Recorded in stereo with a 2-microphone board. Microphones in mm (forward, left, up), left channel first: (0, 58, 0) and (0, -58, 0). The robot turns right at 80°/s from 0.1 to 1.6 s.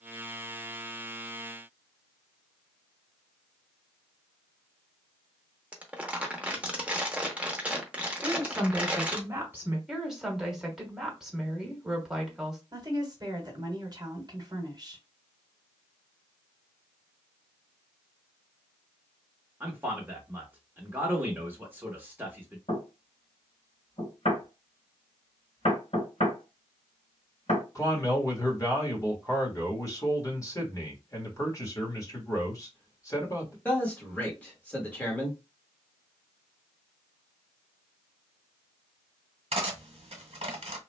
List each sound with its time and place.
5.7 s crumpling: 10° right (ahead or behind), 0.6 m
8.2 s a woman speaking: 20° right (ahead or behind), 1.4 m
9.9 s a woman speaking: 5° right (ahead or behind), 1.1 m
12.7 s a woman speaking: 35° right (ahead or behind), 1.3 m
19.6 s a man speaking: 20° right (ahead or behind), 0.9 m
22.7 s knocking: 60° left (ahead or behind), 2 m
27.8 s a man speaking: 25° left (ahead or behind), 1.1 m
33.6 s a man speaking: 15° left (ahead or behind), 1.1 m
39.5 s cutlery clinking: 65° right (ahead or behind), 1.2 m